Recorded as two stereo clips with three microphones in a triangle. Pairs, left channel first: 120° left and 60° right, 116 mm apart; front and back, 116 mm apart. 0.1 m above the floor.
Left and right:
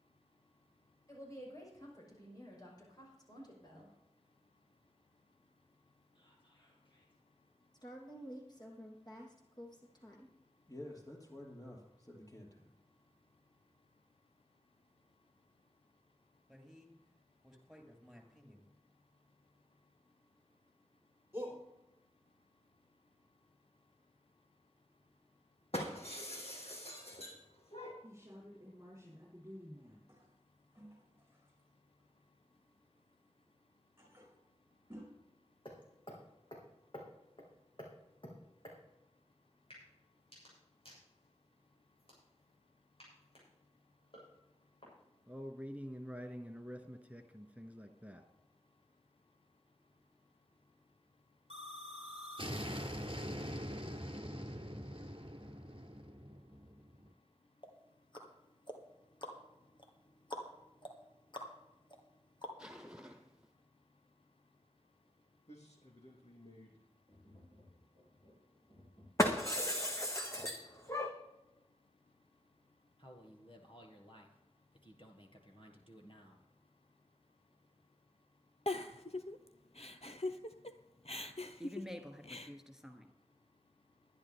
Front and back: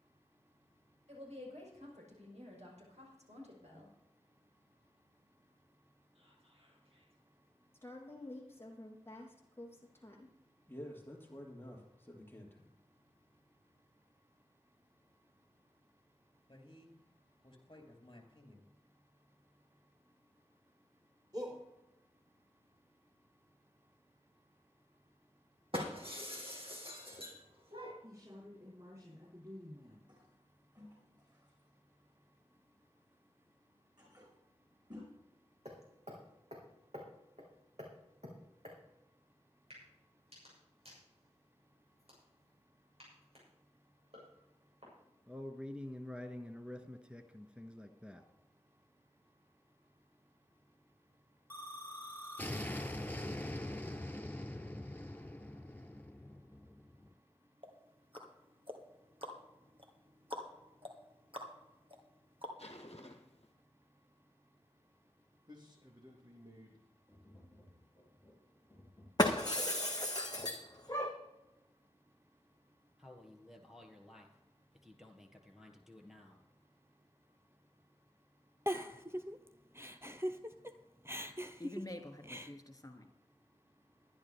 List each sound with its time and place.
1.1 s a woman speaking: straight behind, 7 m; by 4.0 s 170° left, 5 m
6.2 s whispering: 160° left, 2.5 m
7.7 s a woman speaking: 70° left, 4 m
10.7 s a man speaking: 70° left, 3 m
16.5 s a man speaking: 30° left, 3 m
21.3 s a shout: 125° right, 4 m
25.7 s breaking glass: 145° left, 3 m
28.0 s a woman speaking: 120° right, 6 m
30.1 s a toilet flushing: 130° right, 5 m
35.6 s hammering: 160° left, 4 m
39.7 s a crack: 155° left, 7.5 m
45.3 s a man speaking: 115° right, 1.1 m
51.5 s an explosion: 70° right, 1.2 m
57.6 s ticking: 160° left, 1.9 m
62.6 s a zipper: 20° left, 1.8 m
65.5 s a man speaking: 130° left, 4 m
67.1 s tapping: 95° left, 8.5 m
69.2 s breaking glass: 55° left, 1.7 m
73.0 s a man speaking: 95° left, 2 m
78.7 s a giggle: 115° left, 0.8 m
81.6 s a woman speaking: 20° left, 1.3 m